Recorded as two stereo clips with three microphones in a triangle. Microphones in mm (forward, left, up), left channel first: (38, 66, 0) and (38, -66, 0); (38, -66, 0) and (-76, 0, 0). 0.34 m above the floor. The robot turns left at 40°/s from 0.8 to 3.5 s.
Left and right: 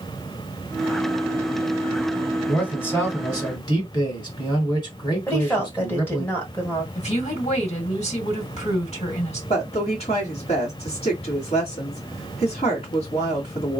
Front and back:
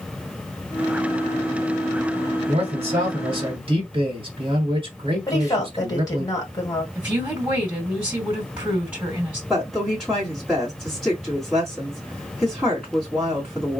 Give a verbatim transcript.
North and south of us are deep bays, beyond which great glaciers. But he felt that it did not belong. If you had waited, Lucy would have proved her innocence. But though he tried his best to stick to his lessons, his heart was wild for the war.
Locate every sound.
2.5 s a man speaking: 175° left, 1.6 m; by 6.3 s 130° left, 1.6 m
5.3 s a woman speaking: 25° left, 1.5 m
7.0 s a woman speaking: 75° left, 2.5 m
9.5 s a woman speaking: 65° left, 2 m